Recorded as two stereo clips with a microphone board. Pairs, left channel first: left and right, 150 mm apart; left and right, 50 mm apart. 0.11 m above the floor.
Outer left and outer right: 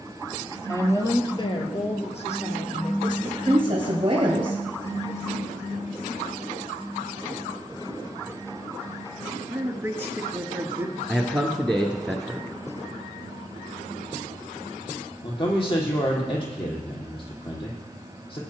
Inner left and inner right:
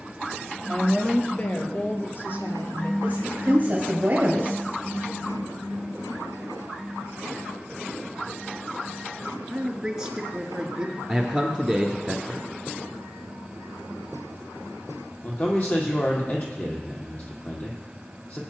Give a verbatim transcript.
I never spare all the sweet The Princess of Wales. I'm a great stickler for a good. I have come today to fetch her. Montgomery says you are an educated man, Mister Friendly.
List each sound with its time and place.
0.7 s a woman speaking: 25° left (ahead or behind), 1.8 m; by 2.9 s 60° left (ahead or behind), 2 m
3.0 s a woman speaking: 40° right (ahead or behind), 1.9 m
9.5 s a man speaking: 15° right (ahead or behind), 1.6 m
11.1 s a man speaking: centre (ahead or behind), 1.4 m
15.2 s a man speaking: 40° left (ahead or behind), 3.5 m